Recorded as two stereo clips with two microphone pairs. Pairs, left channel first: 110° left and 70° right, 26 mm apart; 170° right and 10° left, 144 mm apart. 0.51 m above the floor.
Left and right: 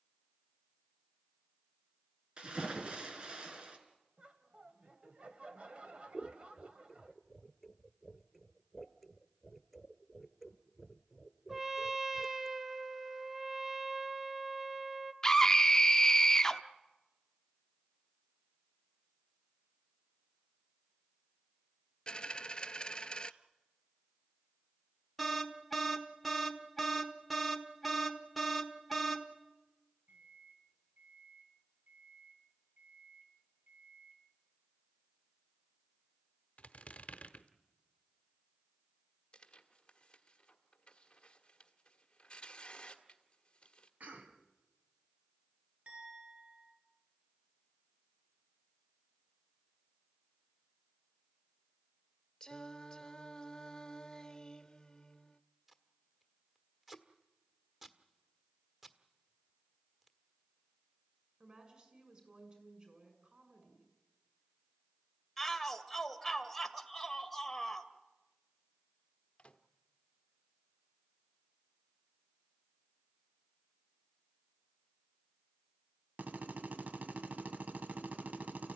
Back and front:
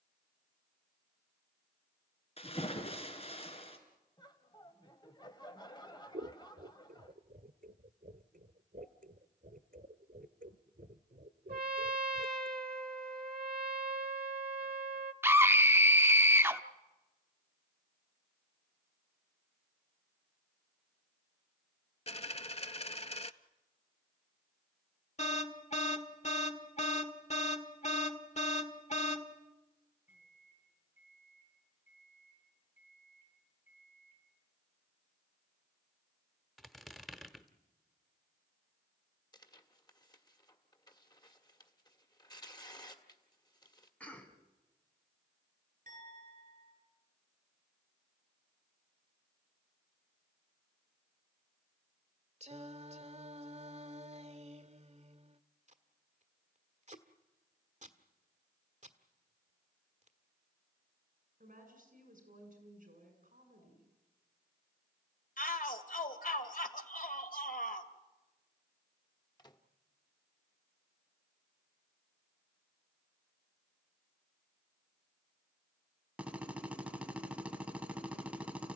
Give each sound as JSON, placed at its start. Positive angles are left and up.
{"t": 2.4, "sound": "a splash", "azimuth_deg": -125, "distance_m": 3.0}
{"t": 4.2, "sound": "laughter", "azimuth_deg": -115, "distance_m": 2.5}
{"t": 6.1, "sound": "scissors", "azimuth_deg": 15, "distance_m": 1.3}
{"t": 11.5, "sound": "a trumpet", "azimuth_deg": 5, "distance_m": 0.9}
{"t": 15.2, "sound": "a scream", "azimuth_deg": 65, "distance_m": 0.9}
{"t": 22.1, "sound": "a dropped coin", "azimuth_deg": 160, "distance_m": 0.7}
{"t": 25.2, "sound": "an alarm", "azimuth_deg": -165, "distance_m": 1.6}
{"t": 30.1, "sound": "a microwave", "azimuth_deg": -70, "distance_m": 5.0}
{"t": 36.6, "sound": "a squeak", "azimuth_deg": 100, "distance_m": 1.0}
{"t": 39.3, "sound": "tearing paper", "azimuth_deg": 145, "distance_m": 1.7}
{"t": 44.0, "sound": "a cough", "azimuth_deg": -90, "distance_m": 3.5}
{"t": 45.9, "sound": "a clink", "azimuth_deg": -25, "distance_m": 7.5}
{"t": 52.4, "sound": "singing", "azimuth_deg": 45, "distance_m": 0.9}
{"t": 55.7, "sound": "tape being pulled", "azimuth_deg": 10, "distance_m": 1.4}
{"t": 61.4, "sound": "a woman speaking", "azimuth_deg": -20, "distance_m": 6.5}
{"t": 65.4, "sound": "a shout", "azimuth_deg": -170, "distance_m": 1.9}
{"t": 69.4, "sound": "a microwave", "azimuth_deg": 140, "distance_m": 1.2}
{"t": 76.2, "sound": "a drill", "azimuth_deg": -75, "distance_m": 1.7}